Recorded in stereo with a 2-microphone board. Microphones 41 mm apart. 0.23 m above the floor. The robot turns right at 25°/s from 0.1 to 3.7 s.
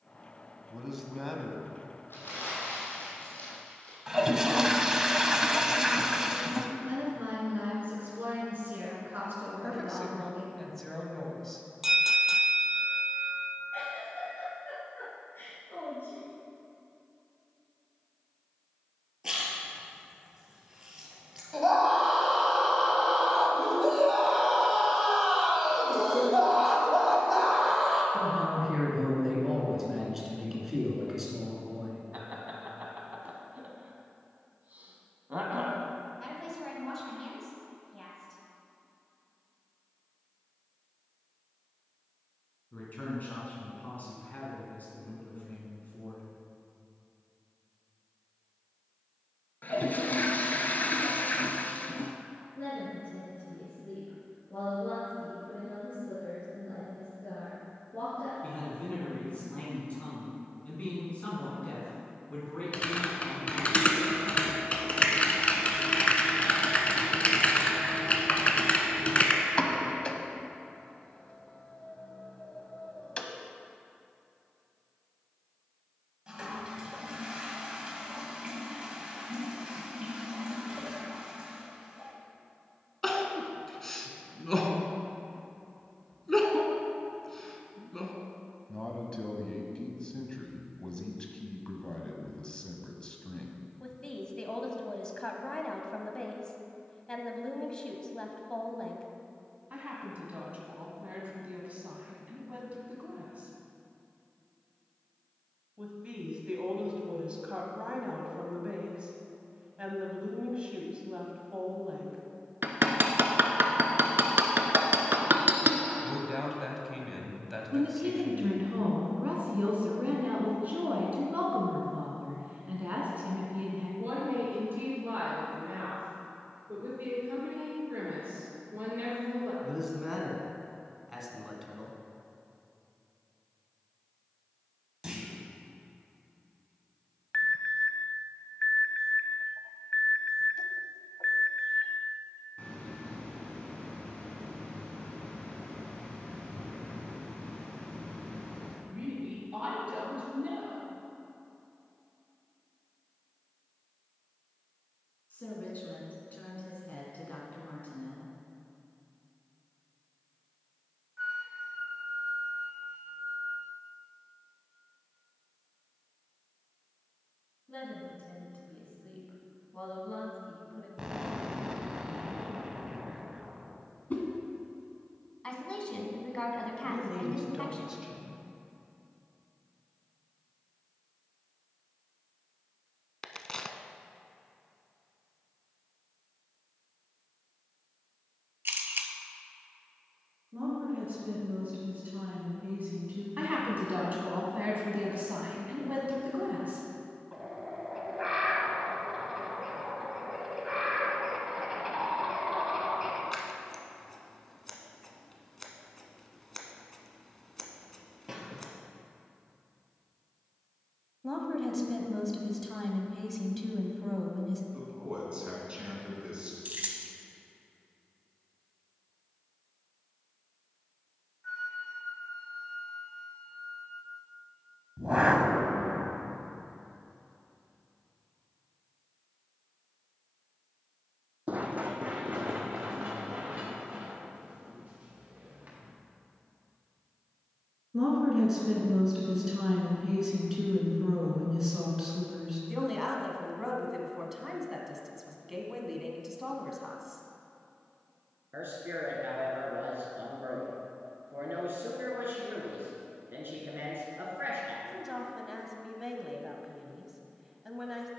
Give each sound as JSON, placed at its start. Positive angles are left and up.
{"t": 0.7, "sound": "a man speaking", "side_deg": -5, "distance_m": 1.2}
{"t": 2.1, "sound": "crumpling", "azimuth_deg": 100, "distance_m": 3.5}
{"t": 4.1, "sound": "a toilet flushing", "side_deg": -15, "distance_m": 0.6}
{"t": 6.8, "sound": "a woman speaking", "side_deg": -60, "distance_m": 2.5}
{"t": 9.6, "sound": "a woman speaking", "side_deg": 10, "distance_m": 1.3}
{"t": 11.8, "sound": "a bell", "side_deg": -10, "distance_m": 1.1}
{"t": 13.7, "sound": "a giggle", "side_deg": 65, "distance_m": 3.5}
{"t": 19.2, "sound": "a splash", "side_deg": -20, "distance_m": 2.0}
{"t": 21.5, "sound": "a scream", "side_deg": -5, "distance_m": 1.3}
{"t": 28.1, "sound": "a man speaking", "side_deg": -10, "distance_m": 2.5}
{"t": 32.1, "sound": "laughter", "side_deg": -45, "distance_m": 1.6}
{"t": 36.2, "sound": "a woman speaking", "side_deg": 10, "distance_m": 1.7}
{"t": 42.7, "sound": "a man speaking", "side_deg": 50, "distance_m": 3.0}
{"t": 49.6, "sound": "a toilet flushing", "side_deg": 50, "distance_m": 0.7}
{"t": 52.5, "sound": "a woman speaking", "side_deg": 65, "distance_m": 3.5}
{"t": 58.4, "sound": "a man speaking", "side_deg": 40, "distance_m": 2.5}
{"t": 62.7, "sound": "typing on a keyboard", "side_deg": 35, "distance_m": 1.0}
{"t": 69.6, "sound": "a pop", "side_deg": 30, "distance_m": 0.8}
{"t": 76.3, "sound": "a toilet flushing", "side_deg": -20, "distance_m": 1.7}
{"t": 83.0, "sound": "crying", "side_deg": 10, "distance_m": 1.1}
{"t": 88.7, "sound": "a man speaking", "side_deg": 25, "distance_m": 1.1}
{"t": 93.8, "sound": "a woman speaking", "side_deg": 25, "distance_m": 1.1}
{"t": 99.7, "sound": "a woman speaking", "side_deg": -40, "distance_m": 1.5}
{"t": 105.8, "sound": "a woman speaking", "side_deg": -30, "distance_m": 1.5}
{"t": 112.6, "sound": "hammering", "side_deg": -75, "distance_m": 0.7}
{"t": 116.0, "sound": "a man speaking", "side_deg": 0, "distance_m": 1.2}
{"t": 117.7, "sound": "a woman speaking", "side_deg": -45, "distance_m": 2.0}
{"t": 124.0, "sound": "a woman speaking", "side_deg": -65, "distance_m": 3.5}
{"t": 129.6, "sound": "a man speaking", "side_deg": -5, "distance_m": 1.9}
{"t": 135.0, "sound": "a clunk", "side_deg": -20, "distance_m": 1.9}
{"t": 137.3, "sound": "an alarm", "side_deg": 25, "distance_m": 0.7}
{"t": 142.6, "sound": "a hiss", "side_deg": 50, "distance_m": 2.5}
{"t": 148.8, "sound": "a woman speaking", "side_deg": -40, "distance_m": 3.5}
{"t": 155.3, "sound": "a woman speaking", "side_deg": 45, "distance_m": 2.5}
{"t": 161.2, "sound": "a flute", "side_deg": -15, "distance_m": 0.7}
{"t": 167.7, "sound": "a woman speaking", "side_deg": 40, "distance_m": 2.0}
{"t": 171.0, "sound": "an explosion", "side_deg": -20, "distance_m": 0.8}
{"t": 174.1, "sound": "a whoosh", "side_deg": 45, "distance_m": 1.6}
{"t": 175.4, "sound": "a woman speaking", "side_deg": 25, "distance_m": 1.5}
{"t": 176.8, "sound": "a woman speaking", "side_deg": -15, "distance_m": 1.2}
{"t": 183.2, "sound": "a crack", "side_deg": 20, "distance_m": 0.6}
{"t": 188.7, "sound": "a camera shutter", "side_deg": -65, "distance_m": 0.8}
{"t": 190.5, "sound": "a woman speaking", "side_deg": -50, "distance_m": 3.0}
{"t": 193.4, "sound": "a woman speaking", "side_deg": -45, "distance_m": 2.0}
{"t": 197.3, "sound": "a bird", "side_deg": -10, "distance_m": 1.4}
{"t": 203.3, "sound": "scissors", "side_deg": 10, "distance_m": 1.1}
{"t": 208.3, "sound": "a squeak", "side_deg": -15, "distance_m": 1.5}
{"t": 211.2, "sound": "a woman speaking", "side_deg": 5, "distance_m": 1.3}
{"t": 214.7, "sound": "a man speaking", "side_deg": -30, "distance_m": 2.5}
{"t": 216.7, "sound": "keys jangling", "side_deg": -40, "distance_m": 0.8}
{"t": 221.4, "sound": "a flute", "side_deg": 25, "distance_m": 1.2}
{"t": 225.0, "sound": "a whoosh", "side_deg": -25, "distance_m": 0.9}
{"t": 231.5, "sound": "running footsteps", "side_deg": -45, "distance_m": 0.6}
{"t": 237.9, "sound": "a woman speaking", "side_deg": -10, "distance_m": 2.0}
{"t": 242.7, "sound": "a woman speaking", "side_deg": -5, "distance_m": 1.5}
{"t": 248.5, "sound": "a man speaking", "side_deg": -70, "distance_m": 2.5}
{"t": 254.8, "sound": "a woman speaking", "side_deg": -10, "distance_m": 1.0}